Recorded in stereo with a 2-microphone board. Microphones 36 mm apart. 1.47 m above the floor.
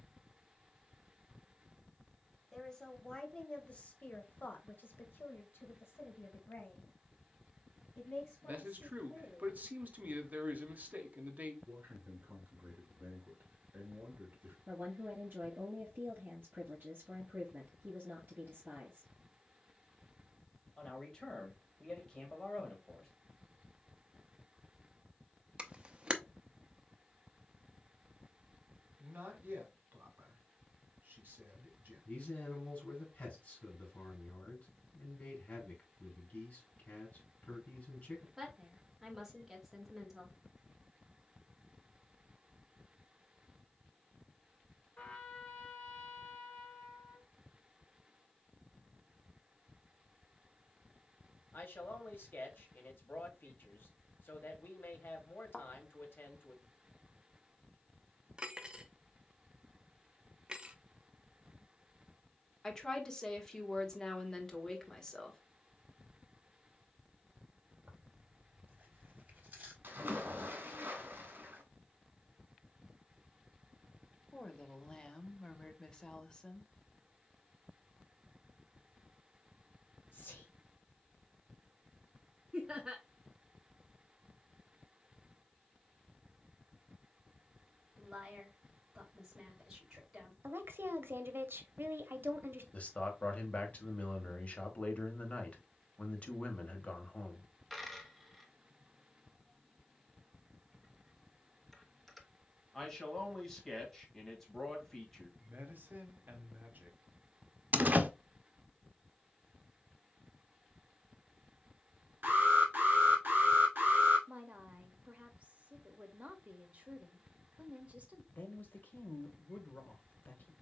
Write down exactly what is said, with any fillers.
There is a widening of the sphere of thought which is peculiar to the vicinity of the grave. It makes one That is true, clearly. But it seems to me that there is a mistake in the date. Washington contemplated the banquet and wondered if... For one who had enjoyed only a field hand's privileges for improvement, he was not to be despised. On our return, we had a camp of our own, of course. Not yet, Papa, she said gently. These animals were the pests of the farmyards and made havoc with the geese, cats, turkeys, and chickens. But there, I mustn't get sentimental. I shall only sketch in its broad features so that we may have more time to attend to it. I tried to say a few words now and then to wake myself. Poor little lamb, murmured Miss Allison. Liar, thought Miss Mapp as she tripped down. Alexei Alexandrovich, really, I don't understand. This thought brought him back to the millinery shop later in the night, when the two women had gone home. I shall only sketch in its broad features. Medicine and magic. Might I, perhaps, if it would not be intruding, come in just a... Then was the king Woodroff that he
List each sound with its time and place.
2.5 s a woman speaking: 10° left (ahead or behind), 1.6 m; by 9.4 s 55° left (ahead or behind), 3 m
8.4 s a man speaking: 45° right (ahead or behind), 1.1 m
11.7 s a man speaking: 45° right (ahead or behind), 2.5 m
14.7 s a woman speaking: 60° right (ahead or behind), 3 m
20.8 s a man speaking: 15° left (ahead or behind), 1.7 m
25.6 s a camera shutter: 30° right (ahead or behind), 0.7 m
29.0 s a man speaking: 60° right (ahead or behind), 2.5 m
32.0 s a man speaking: 45° left (ahead or behind), 3.5 m
38.4 s a woman speaking: 5° right (ahead or behind), 1.7 m
45.0 s a trumpet: 45° left (ahead or behind), 1.7 m
51.5 s a man speaking: 65° left (ahead or behind), 1.4 m
55.5 s a thud: 30° left (ahead or behind), 0.8 m
58.4 s cutlery clinking: 25° right (ahead or behind), 0.6 m
62.6 s a woman speaking: 15° left (ahead or behind), 1.4 m
67.9 s tearing paper: 40° right (ahead or behind), 3.5 m
69.8 s a splash: 65° right (ahead or behind), 1.6 m
74.3 s a woman speaking: 20° left (ahead or behind), 1.0 m
80.1 s whispering: 75° left (ahead or behind), 1.4 m
82.5 s laughter: 25° right (ahead or behind), 0.7 m
88.0 s a woman speaking: 15° right (ahead or behind), 2.5 m
90.4 s a woman speaking: 80° right, 0.8 m
92.7 s a man speaking: 40° left (ahead or behind), 1.2 m
97.7 s a dropped coin: centre (ahead or behind), 0.8 m
102.7 s a man speaking: 10° left (ahead or behind), 1.8 m
105.4 s a man speaking: 50° right (ahead or behind), 1.3 m
107.7 s a door slam: 50° right (ahead or behind), 0.5 m
112.2 s an alarm: 60° right (ahead or behind), 2.5 m
114.3 s a woman speaking: 35° right (ahead or behind), 1.1 m
118.3 s a woman speaking: 60° left (ahead or behind), 1.5 m